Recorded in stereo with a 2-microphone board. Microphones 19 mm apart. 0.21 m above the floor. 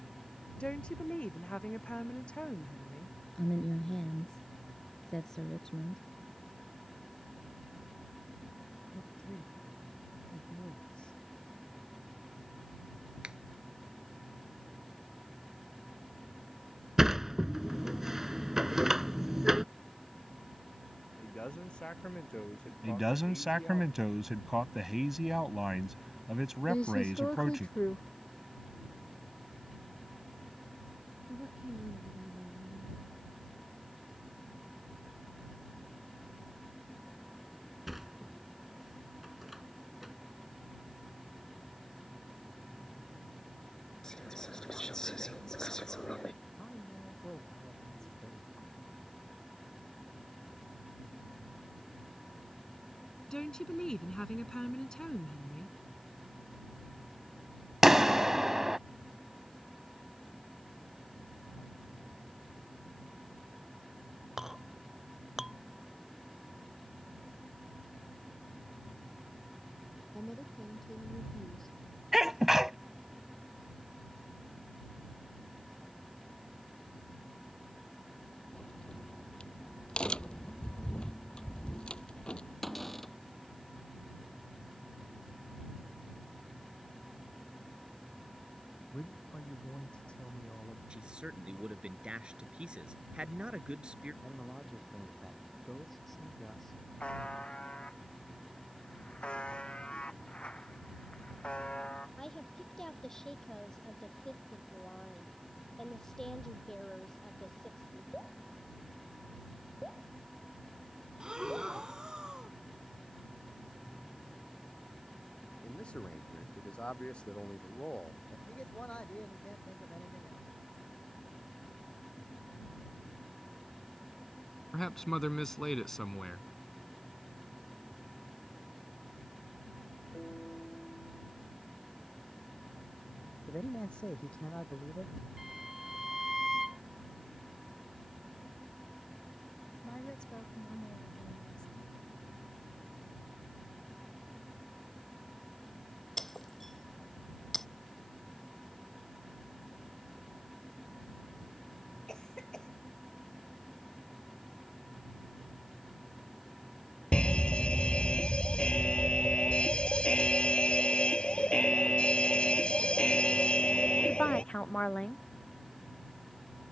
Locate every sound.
0.6 s a woman speaking: 75° left (ahead or behind)
3.4 s a woman speaking: 30° left (ahead or behind)
8.9 s a man speaking: 75° left (ahead or behind)
13.2 s a finger snap: 65° right (ahead or behind)
17.0 s a sliding door: 25° right (ahead or behind)
21.2 s a man speaking: 80° left
22.8 s a man speaking: 15° right (ahead or behind)
26.7 s a woman speaking: 80° left
31.3 s a woman speaking: 65° right (ahead or behind)
37.9 s a sliding door: 10° right (ahead or behind)
44.0 s whispering: 35° left (ahead or behind)
46.4 s a man speaking: 30° left (ahead or behind)
53.3 s a woman speaking: 40° left (ahead or behind)
57.8 s a clap: 25° right (ahead or behind)
64.4 s a clink: 25° right (ahead or behind)
70.1 s a woman speaking: 20° left (ahead or behind)
72.1 s a sneeze: 20° right (ahead or behind)
78.5 s a crack: 65° left (ahead or behind)
82.6 s a cupboard door: 10° left (ahead or behind)
88.9 s a man speaking: 80° left
90.9 s a man speaking: 65° right (ahead or behind)
94.2 s a man speaking: 10° left (ahead or behind)
97.0 s a buzzer: 85° left
102.2 s a woman speaking: 25° left (ahead or behind)
108.1 s dripping: 20° left (ahead or behind)
111.2 s breathing: 45° right (ahead or behind)
115.6 s a man speaking: 80° left
118.5 s a man speaking: 85° left
124.7 s a man speaking: 25° left (ahead or behind)
130.1 s a piano: 65° left (ahead or behind)
133.5 s a man speaking: 80° left
135.4 s a violin: 20° right (ahead or behind)
139.8 s a woman speaking: 55° left (ahead or behind)
146.2 s breaking glass: 15° left (ahead or behind)
152.1 s a cough: 45° left (ahead or behind)
157.1 s a fire alarm: 75° left (ahead or behind)
164.1 s a woman speaking: 65° left (ahead or behind)